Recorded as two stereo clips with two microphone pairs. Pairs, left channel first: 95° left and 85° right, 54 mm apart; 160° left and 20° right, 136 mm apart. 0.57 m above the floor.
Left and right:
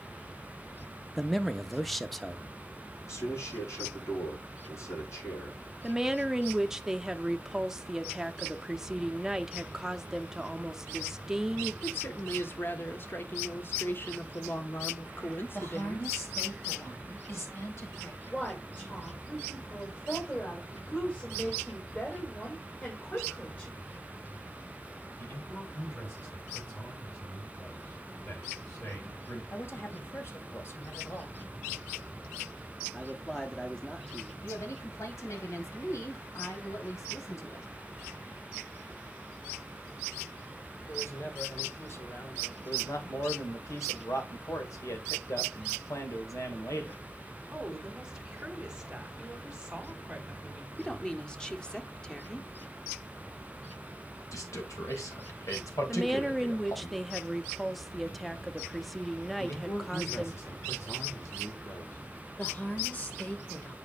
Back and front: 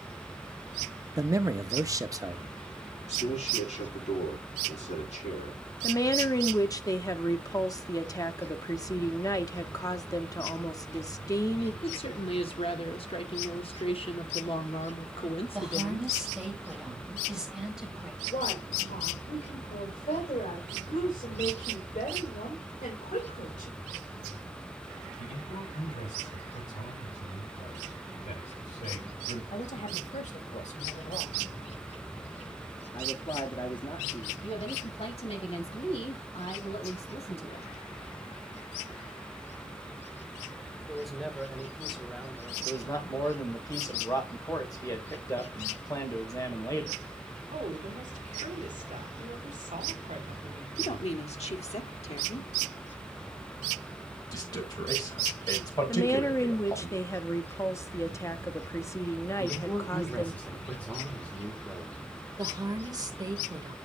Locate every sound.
1.2 s a man speaking: 15° left, 0.7 m
3.1 s a man speaking: 130° left, 6 m
5.8 s a woman speaking: 160° right, 0.8 m
11.8 s a woman speaking: 130° left, 1.1 m
15.5 s a woman speaking: 65° left, 4 m
18.3 s a woman speaking: 155° left, 3.5 m
25.2 s a man speaking: 145° left, 6 m
29.5 s a woman speaking: 135° left, 2.5 m
32.9 s a man speaking: 165° left, 1.1 m
34.4 s a woman speaking: 120° left, 3 m
40.9 s a man speaking: 75° left, 2.5 m
42.6 s a man speaking: 100° left, 2.5 m
47.5 s a woman speaking: 10° right, 2 m
50.8 s a woman speaking: 165° left, 1.4 m
54.3 s a man speaking: 100° left, 3.5 m
55.9 s a woman speaking: straight behind, 0.7 m
59.4 s a man speaking: 85° left, 2 m
62.4 s a woman speaking: 40° left, 1.9 m